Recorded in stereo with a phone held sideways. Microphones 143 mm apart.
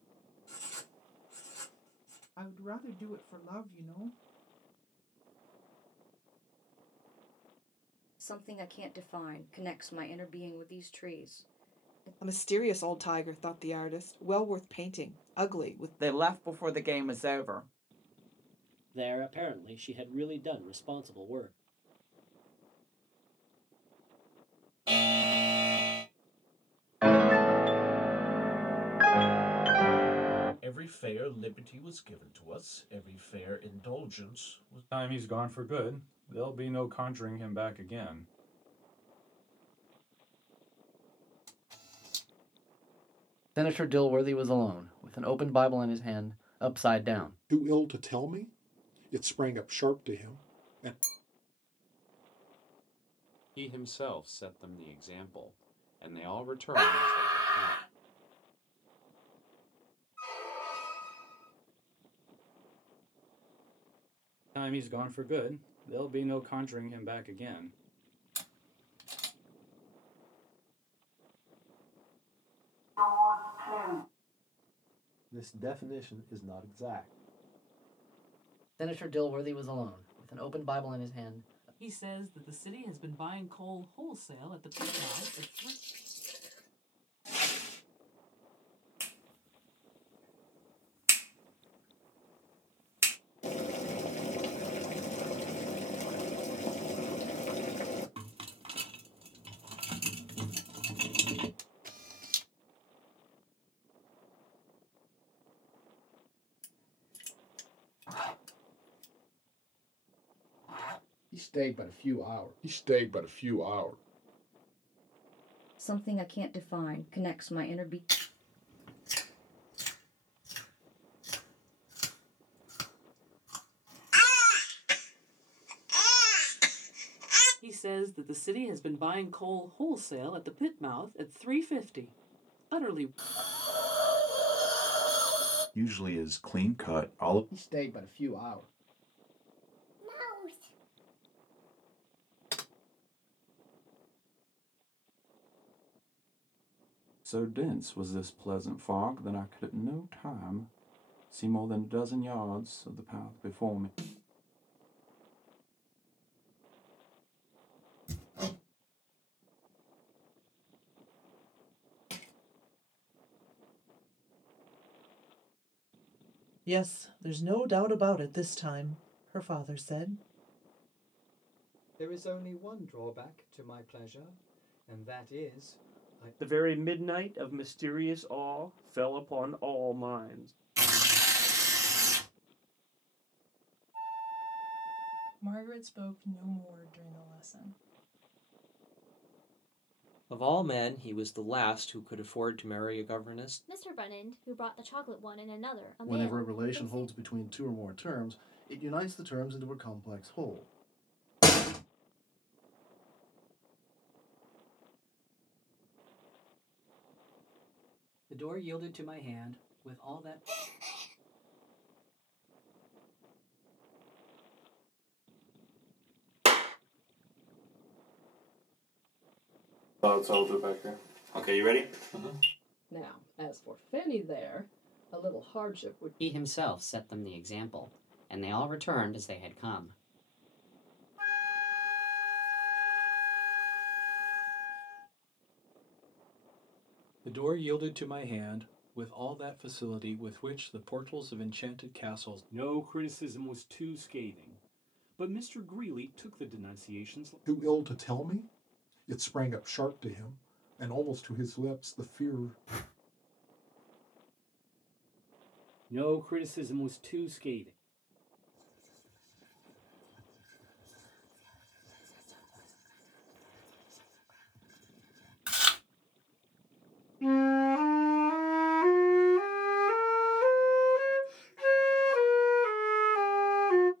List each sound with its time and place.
0.5 s writing: 25° left (ahead or behind), 1.7 m
2.4 s a woman speaking: 30° left (ahead or behind), 0.8 m
8.2 s a woman speaking: 70° left (ahead or behind), 0.8 m
12.2 s a woman speaking: 50° left (ahead or behind), 0.5 m
16.0 s a woman speaking: 15° right (ahead or behind), 0.5 m
18.9 s a man speaking: 60° right (ahead or behind), 0.6 m
24.9 s a buzzer: 35° right (ahead or behind), 1.1 m
27.0 s a piano: 5° right (ahead or behind), 0.6 m
30.6 s a man speaking: 45° left (ahead or behind), 1.4 m
34.9 s a man speaking: 20° right (ahead or behind), 1.2 m
41.5 s a camera shutter: 25° right (ahead or behind), 1.4 m
43.6 s a man speaking: 10° right (ahead or behind), 0.5 m
47.5 s a man speaking: 65° right (ahead or behind), 0.6 m
51.0 s a clink: 70° left (ahead or behind), 0.8 m
53.6 s a man speaking: 40° left (ahead or behind), 0.5 m
56.7 s a scream: 25° right (ahead or behind), 1.2 m
60.2 s a squeak: 15° left (ahead or behind), 0.9 m
64.5 s a man speaking: 70° right (ahead or behind), 0.6 m
68.3 s a camera shutter: 20° right (ahead or behind), 1.5 m
73.0 s a sliding door: 25° right (ahead or behind), 1.6 m
75.3 s a man speaking: 20° right (ahead or behind), 0.6 m
78.8 s a man speaking: 5° left (ahead or behind), 1.0 m
81.8 s a woman speaking: 50° right (ahead or behind), 0.8 m
84.7 s a crack: 35° left (ahead or behind), 1.0 m
87.2 s a whoosh: 55° left (ahead or behind), 1.3 m
89.0 s a clap: 15° right (ahead or behind), 0.8 m
93.4 s boiling: 55° left (ahead or behind), 0.7 m
98.2 s a rattle: 40° right (ahead or behind), 0.6 m
101.6 s a camera shutter: 80° right, 0.5 m
106.6 s crushing: 25° left (ahead or behind), 1.0 m
108.1 s a zipper: 35° left (ahead or behind), 1.6 m
111.3 s a man speaking: 70° left (ahead or behind), 1.0 m
112.6 s a man speaking: 55° right (ahead or behind), 0.7 m
115.8 s a woman speaking: 65° left (ahead or behind), 0.5 m
118.1 s chewing: 25° left (ahead or behind), 1.7 m
124.1 s a baby crying: 25° left (ahead or behind), 0.9 m
127.6 s a woman speaking: 55° right (ahead or behind), 0.6 m
133.2 s a hiss: 45° left (ahead or behind), 1.3 m
135.8 s a man speaking: 20° left (ahead or behind), 0.7 m
137.5 s a man speaking: 55° left (ahead or behind), 0.6 m
140.0 s a child speaking: 35° right (ahead or behind), 0.7 m
142.5 s typing on a keyboard: 15° left (ahead or behind), 0.6 m
147.2 s a man speaking: 15° right (ahead or behind), 0.6 m
154.0 s a snare drum: 45° right (ahead or behind), 0.7 m
158.1 s hammering: 20° right (ahead or behind), 1.2 m
162.1 s crushing: 50° left (ahead or behind), 0.7 m
166.7 s a woman speaking: 55° right (ahead or behind), 0.8 m
172.0 s a man speaking: 60° left (ahead or behind), 0.8 m
176.4 s a man speaking: 25° right (ahead or behind), 0.6 m
180.8 s tearing paper: 20° right (ahead or behind), 0.7 m
183.9 s a flute: 50° right (ahead or behind), 0.9 m
185.4 s a woman speaking: 20° right (ahead or behind), 1.2 m
190.3 s a man speaking: 45° left (ahead or behind), 0.5 m
193.7 s a woman speaking: 40° left (ahead or behind), 0.6 m
196.1 s a man speaking: 35° left (ahead or behind), 0.9 m
201.4 s a door slam: 30° left (ahead or behind), 1.1 m
208.3 s a man speaking: 5° right (ahead or behind), 0.9 m
210.5 s a gasp: 45° right (ahead or behind), 0.7 m
216.4 s a clap: 45° right (ahead or behind), 0.7 m
220.0 s an alarm: 25° right (ahead or behind), 0.8 m
222.9 s a woman speaking: 40° left (ahead or behind), 0.7 m
226.2 s a man speaking: 45° left (ahead or behind), 0.9 m
231.2 s a flute: 20° right (ahead or behind), 1.0 m
237.2 s a man speaking: 35° right (ahead or behind), 0.7 m
242.5 s a man speaking: 50° right (ahead or behind), 0.6 m
247.5 s a man speaking: 25° left (ahead or behind), 1.2 m
252.7 s a whoosh: 50° left (ahead or behind), 1.0 m
255.9 s a man speaking: 60° right (ahead or behind), 0.5 m
258.5 s whispering: 25° right (ahead or behind), 0.9 m
265.5 s chewing: 5° right (ahead or behind), 1.2 m
267.2 s a flute: 5° left (ahead or behind), 1.0 m